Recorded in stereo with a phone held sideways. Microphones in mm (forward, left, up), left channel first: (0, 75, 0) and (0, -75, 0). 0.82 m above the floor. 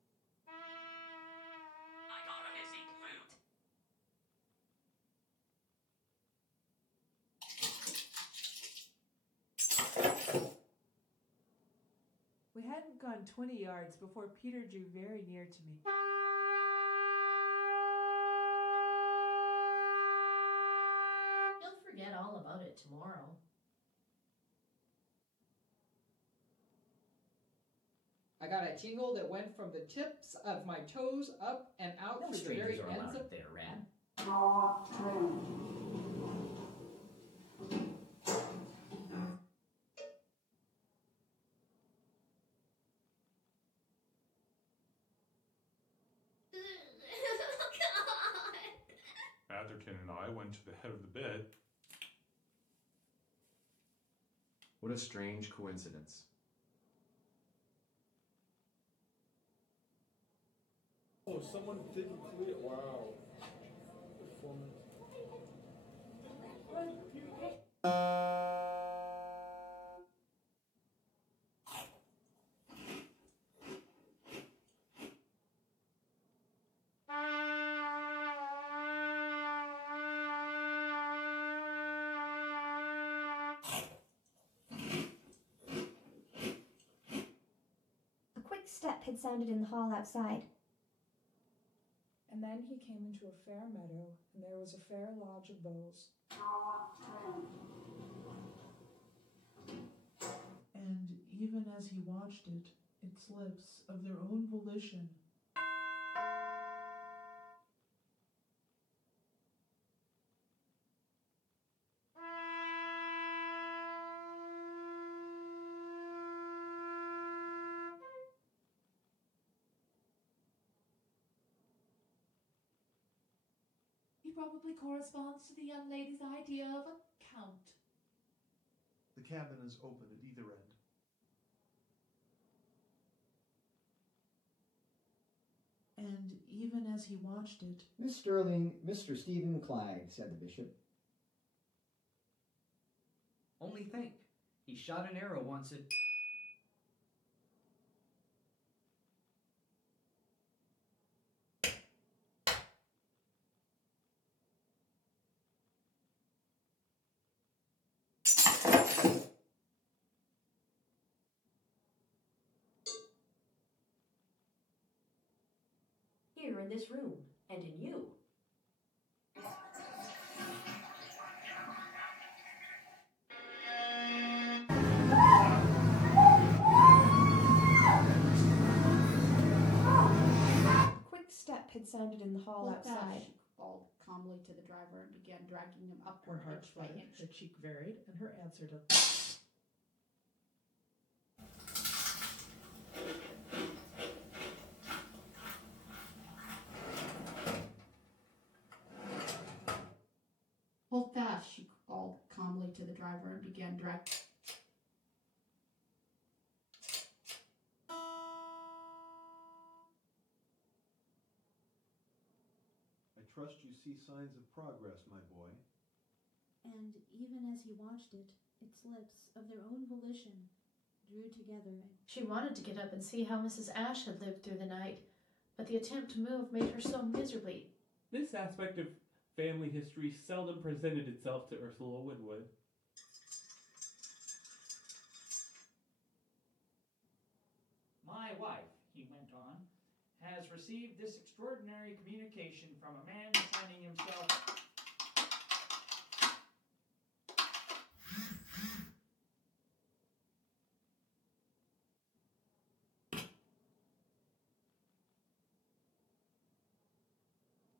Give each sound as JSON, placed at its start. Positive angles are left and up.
{"t": 0.5, "sound": "a trumpet", "side_deg": 75, "distance_m": 1.6}
{"t": 2.1, "sound": "whispering", "side_deg": 0, "distance_m": 0.8}
{"t": 7.4, "sound": "crumpling", "side_deg": 75, "distance_m": 1.9}
{"t": 9.6, "sound": "breaking glass", "side_deg": -60, "distance_m": 1.0}
{"t": 12.6, "sound": "a woman speaking", "side_deg": 20, "distance_m": 0.6}
{"t": 15.8, "sound": "a trumpet", "side_deg": -50, "distance_m": 0.7}
{"t": 21.6, "sound": "a woman speaking", "side_deg": 55, "distance_m": 1.7}
{"t": 28.4, "sound": "a woman speaking", "side_deg": -40, "distance_m": 0.8}
{"t": 32.2, "sound": "a man speaking", "side_deg": 25, "distance_m": 0.7}
{"t": 34.2, "sound": "a sliding door", "side_deg": 40, "distance_m": 0.8}
{"t": 40.0, "sound": "a cowbell", "side_deg": 85, "distance_m": 1.9}
{"t": 46.5, "sound": "crying", "side_deg": 75, "distance_m": 1.4}
{"t": 49.5, "sound": "a man speaking", "side_deg": -5, "distance_m": 0.6}
{"t": 51.5, "sound": "a pop", "side_deg": -70, "distance_m": 0.6}
{"t": 54.8, "sound": "a man speaking", "side_deg": 20, "distance_m": 0.5}
{"t": 61.3, "sound": "a microwave", "side_deg": 40, "distance_m": 0.5}
{"t": 67.8, "sound": "a guitar", "side_deg": -20, "distance_m": 0.6}
{"t": 71.7, "sound": "chewing", "side_deg": 45, "distance_m": 1.8}
{"t": 77.1, "sound": "a trumpet", "side_deg": 35, "distance_m": 0.7}
{"t": 83.6, "sound": "chewing", "side_deg": -40, "distance_m": 1.0}
{"t": 88.3, "sound": "a woman speaking", "side_deg": 45, "distance_m": 1.1}
{"t": 92.3, "sound": "a woman speaking", "side_deg": 55, "distance_m": 1.5}
{"t": 96.3, "sound": "a sliding door", "side_deg": 35, "distance_m": 0.6}
{"t": 100.7, "sound": "a woman speaking", "side_deg": 15, "distance_m": 1.2}
{"t": 105.6, "sound": "a doorbell", "side_deg": -10, "distance_m": 0.9}
{"t": 112.2, "sound": "a trumpet", "side_deg": 75, "distance_m": 1.5}
{"t": 118.0, "sound": "a flute", "side_deg": 0, "distance_m": 1.0}
{"t": 124.2, "sound": "a woman speaking", "side_deg": 55, "distance_m": 1.4}
{"t": 129.2, "sound": "a man speaking", "side_deg": -25, "distance_m": 0.6}
{"t": 136.0, "sound": "a woman speaking", "side_deg": 30, "distance_m": 0.7}
{"t": 138.0, "sound": "a man speaking", "side_deg": -40, "distance_m": 0.9}
{"t": 143.6, "sound": "a man speaking", "side_deg": 5, "distance_m": 0.7}
{"t": 145.9, "sound": "a clink", "side_deg": 70, "distance_m": 0.8}
{"t": 151.6, "sound": "a clap", "side_deg": -40, "distance_m": 0.8}
{"t": 158.2, "sound": "breaking glass", "side_deg": -20, "distance_m": 0.7}
{"t": 162.9, "sound": "a cowbell", "side_deg": 85, "distance_m": 1.6}
{"t": 166.4, "sound": "a woman speaking", "side_deg": 40, "distance_m": 1.6}
{"t": 169.3, "sound": "a toilet flushing", "side_deg": 70, "distance_m": 0.8}
{"t": 173.3, "sound": "a violin", "side_deg": 65, "distance_m": 0.7}
{"t": 174.7, "sound": "a scream", "side_deg": -10, "distance_m": 0.8}
{"t": 180.9, "sound": "a woman speaking", "side_deg": 40, "distance_m": 0.6}
{"t": 182.6, "sound": "a woman speaking", "side_deg": -45, "distance_m": 0.6}
{"t": 186.2, "sound": "a woman speaking", "side_deg": 45, "distance_m": 1.0}
{"t": 188.9, "sound": "breaking glass", "side_deg": -80, "distance_m": 0.9}
{"t": 191.4, "sound": "chewing", "side_deg": -10, "distance_m": 1.2}
{"t": 196.7, "sound": "a drawer", "side_deg": 25, "distance_m": 0.7}
{"t": 200.9, "sound": "a woman speaking", "side_deg": -60, "distance_m": 1.1}
{"t": 204.1, "sound": "a camera shutter", "side_deg": -45, "distance_m": 0.8}
{"t": 207.9, "sound": "a guitar", "side_deg": 75, "distance_m": 1.8}
{"t": 213.2, "sound": "a man speaking", "side_deg": -45, "distance_m": 0.7}
{"t": 216.6, "sound": "a woman speaking", "side_deg": 35, "distance_m": 0.7}
{"t": 222.1, "sound": "a woman speaking", "side_deg": 5, "distance_m": 1.1}
{"t": 226.6, "sound": "knocking", "side_deg": 65, "distance_m": 1.0}
{"t": 228.1, "sound": "a man speaking", "side_deg": -40, "distance_m": 0.5}
{"t": 233.0, "sound": "cutlery clinking", "side_deg": 60, "distance_m": 1.3}
{"t": 238.0, "sound": "a man speaking", "side_deg": -60, "distance_m": 1.1}
{"t": 243.3, "sound": "typing on a keyboard", "side_deg": 55, "distance_m": 0.5}
{"t": 247.9, "sound": "a phone buzzing", "side_deg": 10, "distance_m": 1.0}
{"t": 253.1, "sound": "writing", "side_deg": -70, "distance_m": 0.6}